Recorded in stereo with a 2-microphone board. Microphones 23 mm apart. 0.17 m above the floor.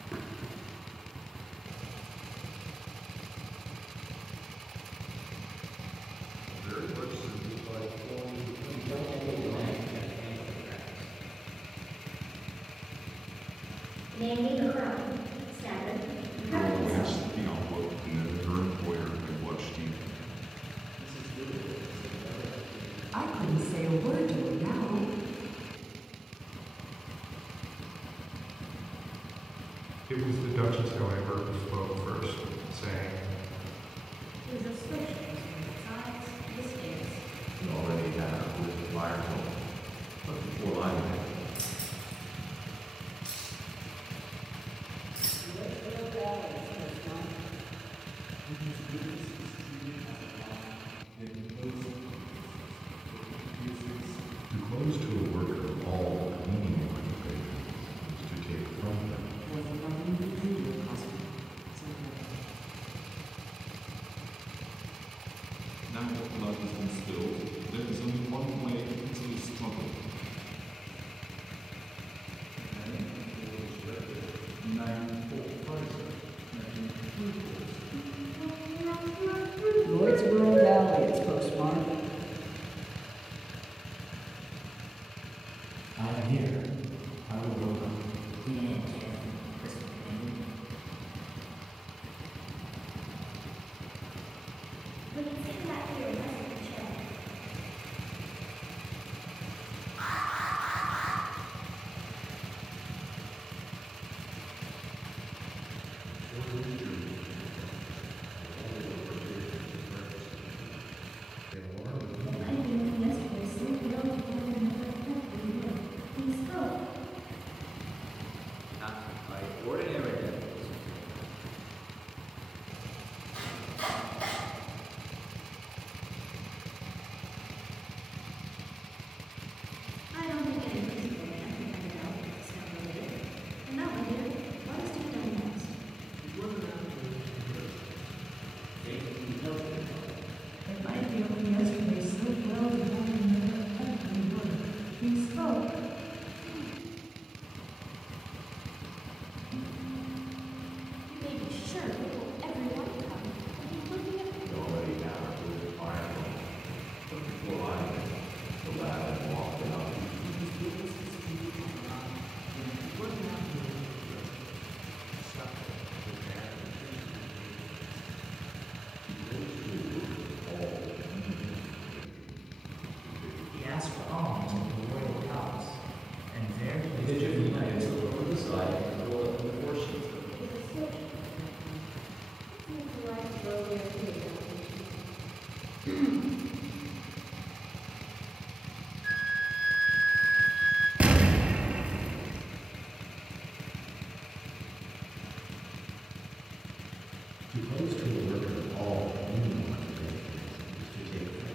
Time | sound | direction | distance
0.1 | tapping | 15° right (ahead or behind) | 2.5 m
6.5 | a man speaking | 35° right (ahead or behind) | 1.4 m
8.7 | a man speaking | 60° left (ahead or behind) | 2.5 m
14.1 | a woman speaking | 65° left (ahead or behind) | 3 m
16.4 | a man speaking | 15° right (ahead or behind) | 1.0 m
21.0 | a man speaking | 5° left (ahead or behind) | 3 m
23.1 | a woman speaking | 30° right (ahead or behind) | 1.4 m
30.1 | a man speaking | 30° right (ahead or behind) | 1.3 m
34.5 | a woman speaking | 10° right (ahead or behind) | 2 m
35.8 | a woman speaking | centre (ahead or behind) | 2.5 m
37.6 | a man speaking | 50° left (ahead or behind) | 1.9 m
41.5 | keys jangling | 45° left (ahead or behind) | 3 m
45.4 | a woman speaking | 20° right (ahead or behind) | 1.5 m
48.4 | a man speaking | 10° left (ahead or behind) | 3 m
54.5 | a man speaking | 40° right (ahead or behind) | 1.2 m
59.3 | a woman speaking | centre (ahead or behind) | 1.1 m
65.9 | a man speaking | 40° left (ahead or behind) | 1.2 m
72.6 | a man speaking | 20° left (ahead or behind) | 1.5 m
77.9 | a flute | 30° left (ahead or behind) | 3 m
79.8 | a woman speaking | 20° left (ahead or behind) | 1.1 m
86.0 | a man speaking | 25° right (ahead or behind) | 3 m
88.4 | a man speaking | 35° right (ahead or behind) | 3 m
95.1 | a woman speaking | centre (ahead or behind) | 2.5 m
100.0 | an alarm | 55° left (ahead or behind) | 3 m
106.0 | a man speaking | 5° left (ahead or behind) | 2.5 m
112.2 | a woman speaking | 5° left (ahead or behind) | 2.5 m
118.8 | a man speaking | centre (ahead or behind) | 1.3 m
123.3 | chopping | 75° left (ahead or behind) | 3 m
130.1 | a woman speaking | 20° right (ahead or behind) | 1.8 m
136.2 | a man speaking | 25° right (ahead or behind) | 1.7 m
138.8 | a man speaking | 75° left (ahead or behind) | 3 m
140.7 | a woman speaking | 35° right (ahead or behind) | 1.3 m
146.4 | throat clearing | 15° right (ahead or behind) | 1.0 m
149.5 | a guitar | 5° right (ahead or behind) | 1.8 m
151.1 | a woman speaking | 20° left (ahead or behind) | 1.0 m
154.4 | a man speaking | 70° left (ahead or behind) | 3 m
160.2 | a man speaking | 25° left (ahead or behind) | 1.6 m
162.8 | a man speaking | 30° right (ahead or behind) | 1.1 m
169.1 | a man speaking | 50° left (ahead or behind) | 2 m
173.5 | a man speaking | 35° right (ahead or behind) | 1.8 m
177.0 | a man speaking | 15° right (ahead or behind) | 2.5 m
180.3 | a woman speaking | 60° left (ahead or behind) | 2.5 m
185.8 | throat clearing | 15° right (ahead or behind) | 1.1 m
189.0 | a flute | 25° right (ahead or behind) | 0.7 m
191.0 | an explosion | 75° right (ahead or behind) | 0.5 m
197.5 | a man speaking | 5° right (ahead or behind) | 2.0 m